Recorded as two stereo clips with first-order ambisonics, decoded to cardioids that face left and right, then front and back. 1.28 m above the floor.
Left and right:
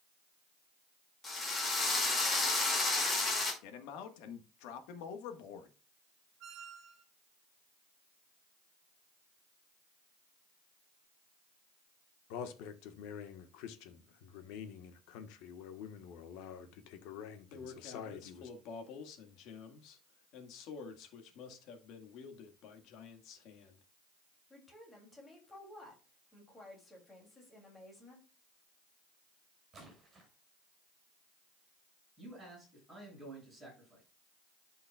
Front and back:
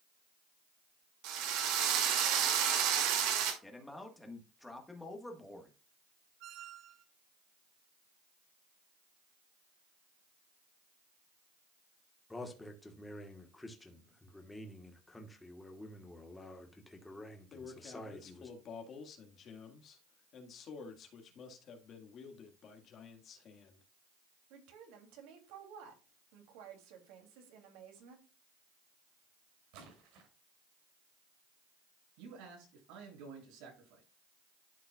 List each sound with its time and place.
1.2 s a drill: 160° left, 2.5 m
3.6 s a man speaking: 85° left, 1.5 m
6.4 s a squeak: 135° right, 1.0 m
12.3 s a man speaking: 80° left, 1.3 m
17.5 s a man speaking: 55° left, 1.8 m
24.5 s a woman speaking: 170° left, 3 m
29.7 s a splash: 160° right, 7 m
32.2 s a man speaking: 175° right, 7 m